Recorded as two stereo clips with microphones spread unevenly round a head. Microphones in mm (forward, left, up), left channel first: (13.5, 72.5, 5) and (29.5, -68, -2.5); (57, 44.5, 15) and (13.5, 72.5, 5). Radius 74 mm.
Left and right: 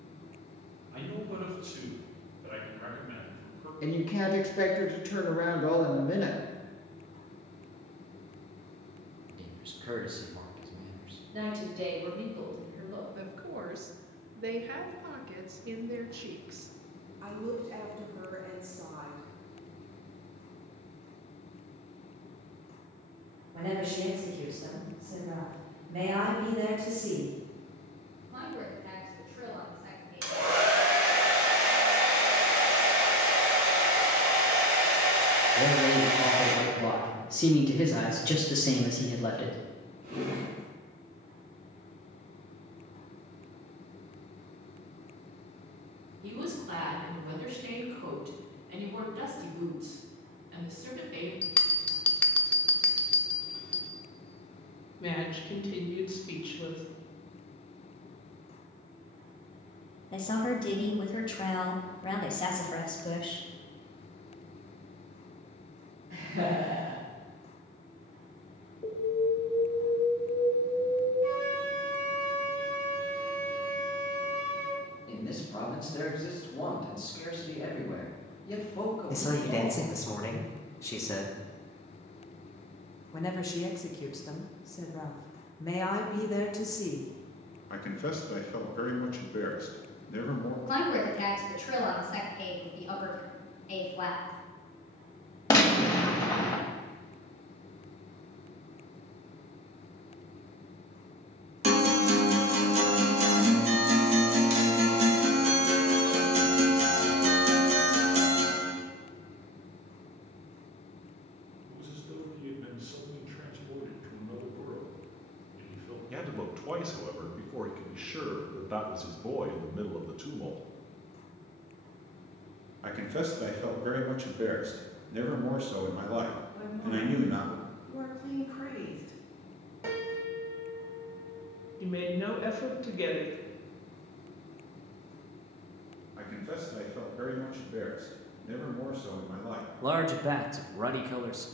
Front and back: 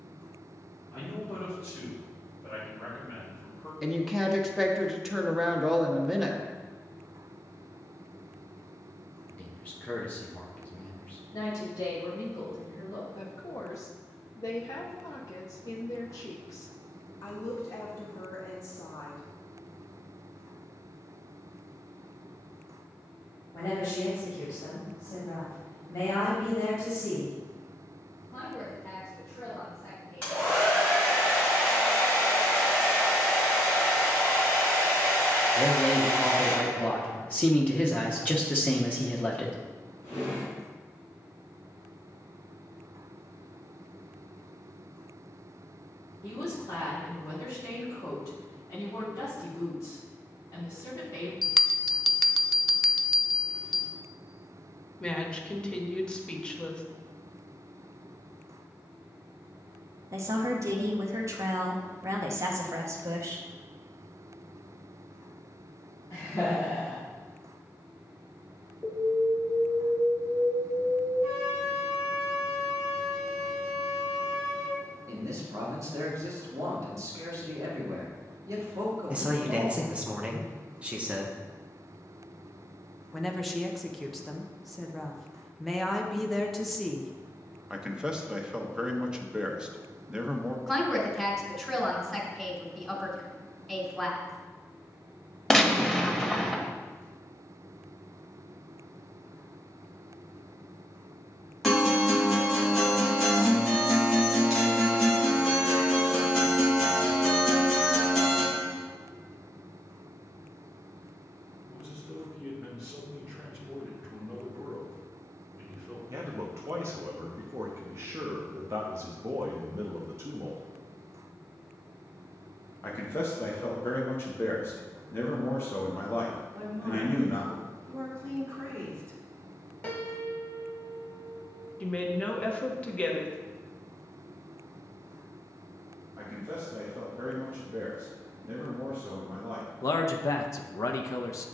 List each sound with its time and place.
0.9 s a man speaking: 115° right, 3 m; by 3.7 s 80° right, 4.5 m
3.8 s a woman speaking: 65° left, 1.2 m
9.3 s a man speaking: 110° right, 0.8 m
11.3 s a woman speaking: 60° right, 2.5 m
13.2 s a woman speaking: 80° right, 0.7 m
17.2 s a woman speaking: 35° right, 1.0 m
23.5 s a woman speaking: 50° right, 1.9 m
28.3 s a woman speaking: 110° right, 1.4 m
30.2 s a hair dryer: 105° right, 1.6 m
35.5 s a man speaking: 35° left, 1.0 m
40.0 s a drawer: 70° right, 3 m
46.2 s a woman speaking: 85° right, 2.5 m
51.4 s a bell: 30° left, 0.5 m
55.0 s a woman speaking: 40° left, 1.3 m
60.1 s a woman speaking: 160° left, 0.9 m
66.1 s laughter: 80° right, 3 m
68.8 s an alarm: 110° left, 1.3 m
71.2 s a flute: 130° right, 1.6 m
75.1 s a man speaking: 160° left, 1.7 m
79.1 s a man speaking: 160° left, 0.8 m
83.1 s a woman speaking: 95° left, 0.7 m
87.7 s a man speaking: 75° left, 1.1 m
90.7 s a woman speaking: 50° left, 1.8 m
95.5 s a gunshot: 40° left, 1.0 m
101.6 s a guitar: 125° right, 1.0 m
111.7 s a man speaking: 130° right, 1.9 m
116.1 s a man speaking: 165° right, 0.8 m
122.8 s a man speaking: 85° right, 0.8 m
126.5 s a woman speaking: 150° left, 1.7 m
129.8 s a piano: 15° right, 0.9 m
131.8 s a woman speaking: 35° left, 1.1 m
136.2 s a man speaking: 155° right, 1.0 m
139.8 s a man speaking: 20° right, 0.6 m